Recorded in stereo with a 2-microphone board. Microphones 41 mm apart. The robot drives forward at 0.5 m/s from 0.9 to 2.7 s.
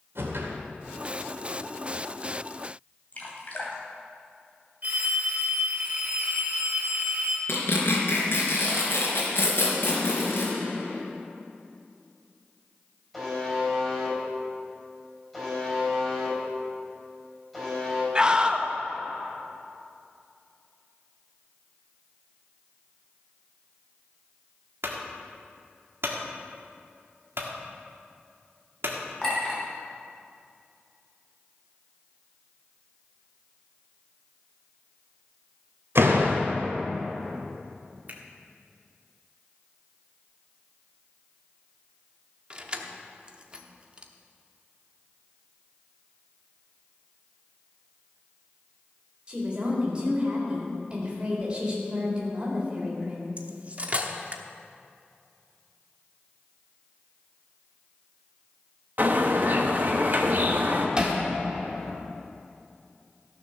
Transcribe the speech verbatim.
She was only too happy and afraid that she should learn to love the fairy prince.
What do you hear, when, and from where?
0.1 s a whoosh: 70° right (ahead or behind), 2 m
3.1 s dripping: 45° left (ahead or behind), 2.5 m
4.8 s a phone ringing: 40° right (ahead or behind), 1.8 m
7.5 s tearing paper: 65° left (ahead or behind), 4 m
13.1 s a buzzer: 5° left (ahead or behind), 4.5 m
18.1 s a scream: 25° right (ahead or behind), 0.9 m
24.8 s a clunk: 70° right (ahead or behind), 1.8 m
29.2 s a clink: 20° left (ahead or behind), 4.5 m
36.0 s a door slam: 75° right (ahead or behind), 2.5 m
38.1 s a finger snap: 45° right (ahead or behind), 1.7 m
42.5 s keys jangling: 30° right (ahead or behind), 0.9 m
49.3 s a woman speaking: 25° right (ahead or behind), 3.5 m
53.4 s cutlery clinking: 35° right (ahead or behind), 0.9 m
59.0 s a bird: 50° right (ahead or behind), 1.2 m
61.0 s hammering: 20° right (ahead or behind), 1.6 m